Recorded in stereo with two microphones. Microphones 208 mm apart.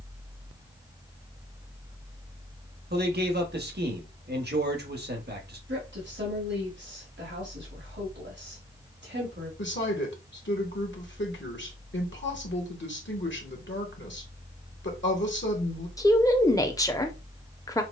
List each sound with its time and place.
2.9 s a man speaking: 50° right (ahead or behind), 1.1 m
5.7 s a woman speaking: 60° right (ahead or behind), 1.4 m
9.6 s a woman speaking: 60° left (ahead or behind), 1.2 m
16.0 s a woman speaking: 15° left (ahead or behind), 0.7 m